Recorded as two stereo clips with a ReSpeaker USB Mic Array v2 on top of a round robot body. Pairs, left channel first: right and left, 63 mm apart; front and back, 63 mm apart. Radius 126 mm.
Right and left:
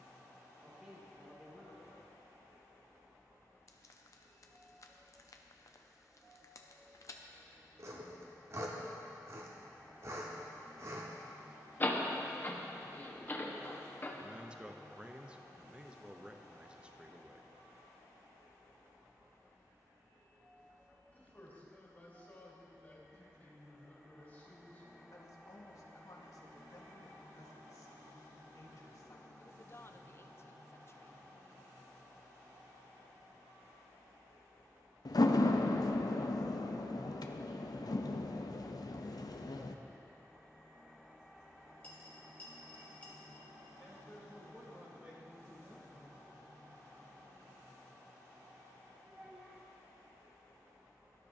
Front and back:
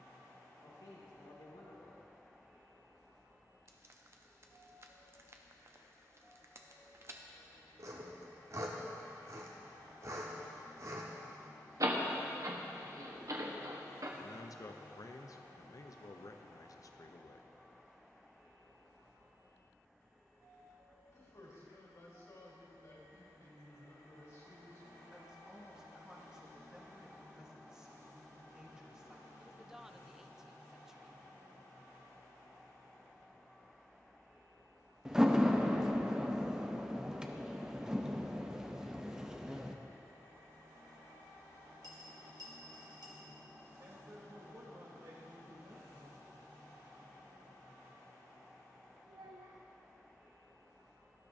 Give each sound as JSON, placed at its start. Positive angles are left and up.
{"t": 0.6, "sound": "a man speaking", "azimuth_deg": 5, "distance_m": 2.5}
{"t": 3.7, "sound": "frying", "azimuth_deg": -130, "distance_m": 0.7}
{"t": 7.8, "sound": "sawing", "azimuth_deg": 135, "distance_m": 0.9}
{"t": 11.8, "sound": "a door slam", "azimuth_deg": -150, "distance_m": 1.2}
{"t": 14.2, "sound": "a man speaking", "azimuth_deg": 15, "distance_m": 0.8}
{"t": 21.1, "sound": "a man speaking", "azimuth_deg": -30, "distance_m": 3.5}
{"t": 25.1, "sound": "a woman speaking", "azimuth_deg": -100, "distance_m": 1.9}
{"t": 29.4, "sound": "a woman speaking", "azimuth_deg": -100, "distance_m": 0.8}
{"t": 35.0, "sound": "a door slam", "azimuth_deg": -100, "distance_m": 0.7}
{"t": 41.8, "sound": "a dropped coin", "azimuth_deg": -160, "distance_m": 2.0}
{"t": 43.8, "sound": "a man speaking", "azimuth_deg": 160, "distance_m": 2.0}
{"t": 49.1, "sound": "a child speaking", "azimuth_deg": 165, "distance_m": 0.7}